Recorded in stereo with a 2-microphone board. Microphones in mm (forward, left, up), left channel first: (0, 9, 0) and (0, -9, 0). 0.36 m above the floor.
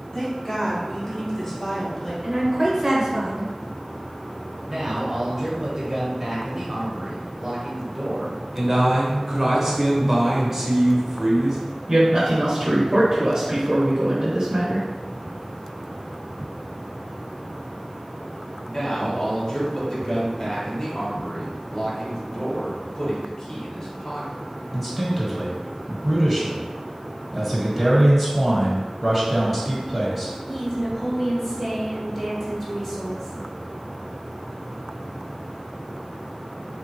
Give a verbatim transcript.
Thank God we leave this vial plate. And I'm quite satisfied. Now, Ollinger put the gun back in the armory, locking the door. And I, could I stand by and see you freeze? You have nothing else to report to us before we go into this matter? Now, Ollinger put the gun back in the armory, locking the door, putting the key in his pocket. Instinctively, brutishly, as a Gadarian swine rushed down a steep place. He's Napoleon's stay and Danton's resource.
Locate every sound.
0.1 s a woman speaking: 35° left (ahead or behind), 1.5 m; by 2.1 s 15° left (ahead or behind), 1.2 m
2.2 s a woman speaking: 30° right (ahead or behind), 1.0 m
4.6 s a man speaking: 25° right (ahead or behind), 1.3 m
8.5 s a man speaking: 20° right (ahead or behind), 1.0 m
11.9 s a man speaking: 40° right (ahead or behind), 1.0 m
18.6 s a man speaking: 30° left (ahead or behind), 1.3 m
24.7 s a man speaking: 5° right (ahead or behind), 1.2 m
30.5 s a woman speaking: centre (ahead or behind), 1.3 m